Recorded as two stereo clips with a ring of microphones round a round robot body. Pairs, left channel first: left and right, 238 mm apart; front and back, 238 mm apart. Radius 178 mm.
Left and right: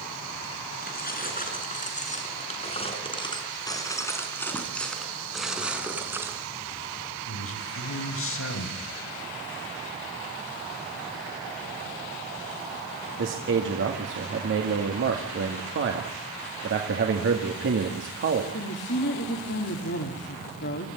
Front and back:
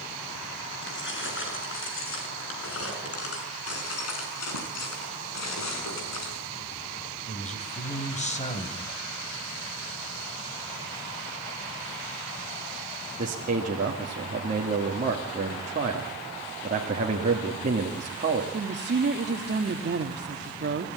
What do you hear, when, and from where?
0.8 s keys jangling: 40° left, 6.5 m; by 6.4 s 10° right, 6 m
7.3 s a man speaking: 60° left, 4.5 m
13.2 s a man speaking: 120° right, 2.0 m
18.5 s a woman speaking: 140° left, 1.8 m